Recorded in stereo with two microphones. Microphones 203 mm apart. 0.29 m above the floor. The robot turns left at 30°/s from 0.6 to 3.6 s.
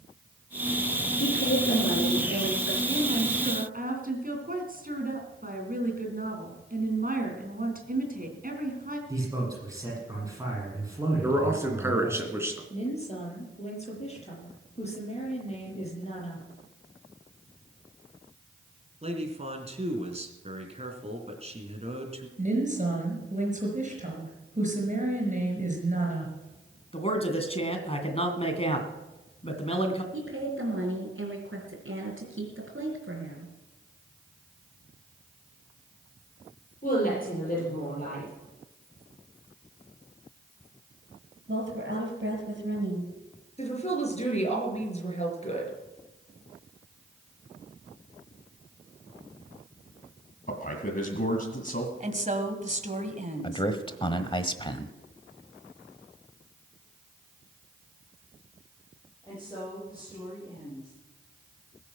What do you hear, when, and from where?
1.2 s a woman speaking: 105° left, 6 m; by 2.8 s 55° left, 6 m
2.9 s a woman speaking: 25° right (ahead or behind), 3.5 m; by 9.0 s 40° right (ahead or behind), 3.5 m
9.1 s a man speaking: 15° right (ahead or behind), 8 m
11.2 s a man speaking: 10° right (ahead or behind), 3 m
12.7 s a woman speaking: 30° left (ahead or behind), 6.5 m
19.0 s a man speaking: 30° right (ahead or behind), 3 m
22.4 s a woman speaking: 35° right (ahead or behind), 5 m
26.9 s a man speaking: 25° left (ahead or behind), 2.5 m
30.1 s a woman speaking: 65° right (ahead or behind), 3.5 m
36.8 s a woman speaking: 40° left (ahead or behind), 8 m
41.5 s a woman speaking: 60° right (ahead or behind), 6 m
43.6 s a woman speaking: 30° left (ahead or behind), 4.5 m
50.5 s a man speaking: 40° left (ahead or behind), 1.9 m
52.0 s a woman speaking: 35° right (ahead or behind), 2.0 m
53.4 s a man speaking: 25° left (ahead or behind), 1.2 m
59.2 s a woman speaking: 20° left (ahead or behind), 9.5 m